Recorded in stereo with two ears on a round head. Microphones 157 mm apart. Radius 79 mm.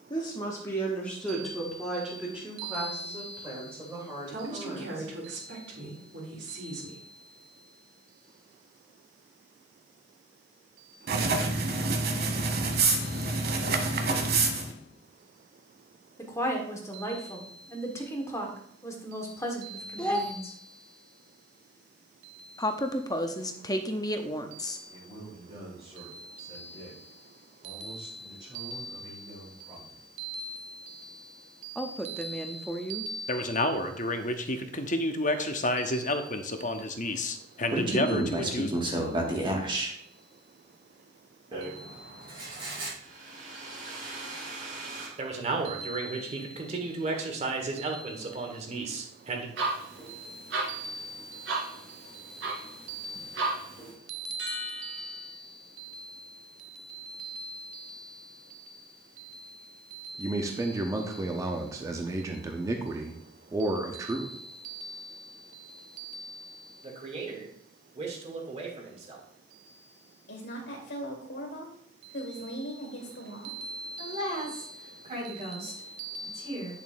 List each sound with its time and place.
0.1 s a woman speaking: 25° left (ahead or behind), 1.1 m; by 5.1 s 20° right (ahead or behind), 4 m
4.3 s a woman speaking: 75° right (ahead or behind), 4 m
11.1 s writing: 55° right (ahead or behind), 0.8 m
16.2 s a woman speaking: 15° left (ahead or behind), 1.5 m
20.0 s a child speaking: 5° left (ahead or behind), 0.8 m
22.6 s a woman speaking: 20° left (ahead or behind), 0.6 m
24.9 s a man speaking: 25° right (ahead or behind), 5 m
31.8 s a woman speaking: 5° left (ahead or behind), 0.6 m
33.3 s a man speaking: 40° left (ahead or behind), 0.7 m
37.7 s a man speaking: 25° right (ahead or behind), 1.5 m
41.5 s a rattle: 30° right (ahead or behind), 4.5 m
43.0 s a hair dryer: 45° right (ahead or behind), 4.5 m
45.2 s a man speaking: 35° right (ahead or behind), 1.5 m
49.6 s ticking: 65° right (ahead or behind), 3.5 m
54.4 s a chime: 60° right (ahead or behind), 2.5 m
60.2 s a man speaking: 15° right (ahead or behind), 0.7 m
66.8 s a man speaking: 35° right (ahead or behind), 2 m
70.3 s a woman speaking: 70° left (ahead or behind), 2.5 m
74.0 s a woman speaking: 35° right (ahead or behind), 4.5 m